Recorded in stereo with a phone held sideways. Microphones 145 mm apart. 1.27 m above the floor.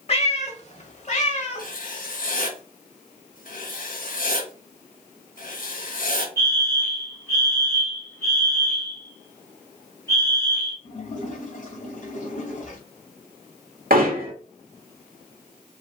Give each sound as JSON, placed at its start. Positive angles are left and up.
{"t": 0.1, "sound": "a cat meowing", "side_deg": 40, "distance_m": 1.1}
{"t": 1.6, "sound": "writing", "side_deg": 65, "distance_m": 1.3}
{"t": 6.4, "sound": "a fire alarm", "side_deg": 20, "distance_m": 3.0}
{"t": 10.8, "sound": "a splash", "side_deg": 55, "distance_m": 2.0}
{"t": 13.9, "sound": "hammering", "side_deg": -70, "distance_m": 1.7}